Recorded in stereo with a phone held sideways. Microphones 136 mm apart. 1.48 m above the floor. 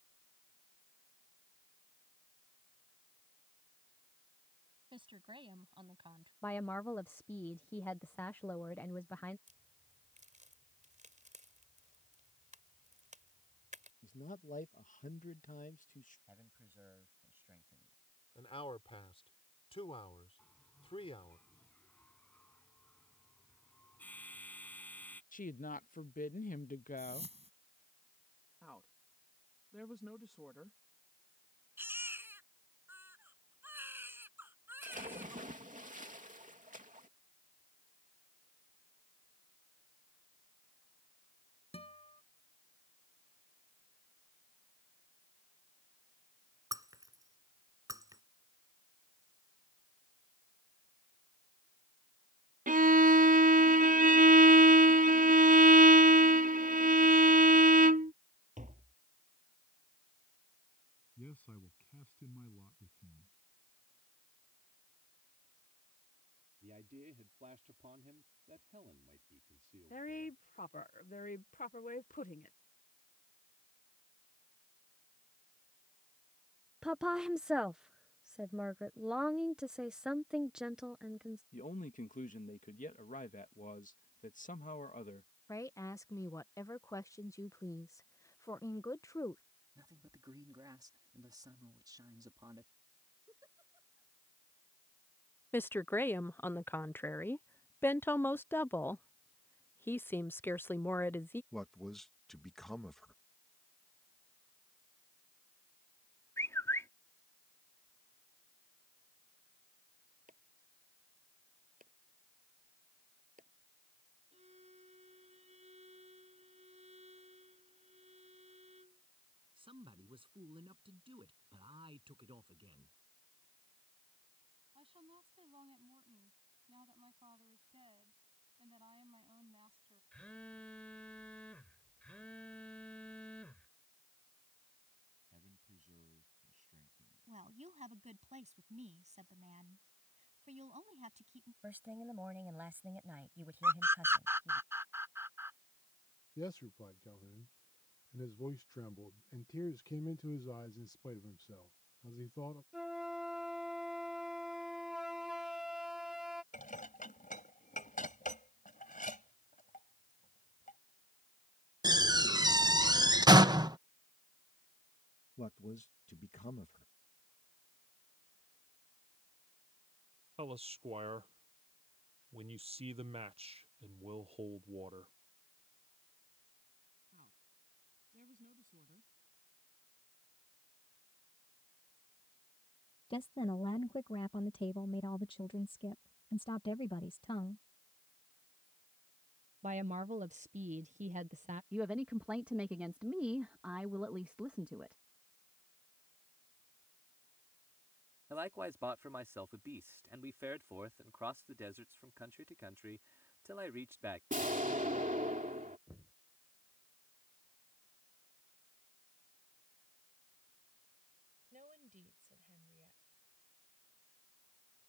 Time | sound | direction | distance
4.9 | a woman speaking | 40° right (ahead or behind) | ?
6.4 | a woman speaking | 15° left (ahead or behind) | ?
9.5 | a crack | 65° right (ahead or behind) | ?
14.0 | a man speaking | 75° left (ahead or behind) | ?
16.3 | a man speaking | 15° right (ahead or behind) | ?
18.4 | a man speaking | 45° left (ahead or behind) | ?
20.4 | a bell | 10° left (ahead or behind) | ?
25.3 | a woman speaking | 85° left | ?
27.0 | a whoosh | 50° right (ahead or behind) | ?
28.6 | a woman speaking | centre (ahead or behind) | ?
31.8 | a baby crying | 15° right (ahead or behind) | ?
34.8 | a splash | 70° right (ahead or behind) | ?
41.7 | a guitar | 45° left (ahead or behind) | ?
46.7 | breaking glass | 25° right (ahead or behind) | ?
52.7 | a violin | 80° right | ?
58.6 | tapping | 70° right (ahead or behind) | ?
61.2 | a man speaking | 10° left (ahead or behind) | ?
66.6 | a man speaking | 70° right (ahead or behind) | ?
69.9 | a woman speaking | 75° left (ahead or behind) | ?
76.8 | a woman speaking | 5° right (ahead or behind) | ?
81.5 | a man speaking | 75° left (ahead or behind) | ?
85.5 | a woman speaking | 25° left (ahead or behind) | ?
89.8 | a man speaking | 30° right (ahead or behind) | ?
93.3 | a giggle | 25° right (ahead or behind) | ?
95.5 | a woman speaking | 15° left (ahead or behind) | ?
101.5 | a man speaking | 5° left (ahead or behind) | ?
106.4 | a bird | 20° left (ahead or behind) | ?
110.3 | chopping | 75° right (ahead or behind) | ?
114.3 | a violin | 55° right (ahead or behind) | ?
119.6 | a man speaking | 40° right (ahead or behind) | ?
124.8 | a woman speaking | 45° right (ahead or behind) | ?
130.1 | a phone buzzing | 10° left (ahead or behind) | ?
135.3 | a man speaking | 70° right (ahead or behind) | ?
137.3 | a woman speaking | 55° right (ahead or behind) | ?
141.6 | a woman speaking | 15° right (ahead or behind) | ?
143.6 | a scream | 20° right (ahead or behind) | ?
146.4 | a man speaking | 25° left (ahead or behind) | ?
152.7 | a flute | 5° right (ahead or behind) | ?
156.5 | dishes clattering | 75° left (ahead or behind) | ?
161.8 | a door slam | 30° right (ahead or behind) | ?
165.4 | a man speaking | 60° left (ahead or behind) | ?
170.4 | a man speaking | 45° right (ahead or behind) | ?
177.1 | a woman speaking | 85° right | ?
183.1 | a woman speaking | 40° left (ahead or behind) | ?
189.6 | a woman speaking | 65° right (ahead or behind) | ?
191.7 | a woman speaking | 10° right (ahead or behind) | ?
198.3 | a man speaking | 20° right (ahead or behind) | ?
204.3 | an explosion | 75° right (ahead or behind) | ?
205.9 | knocking | 20° right (ahead or behind) | ?
211.5 | a woman speaking | 75° right (ahead or behind) | ?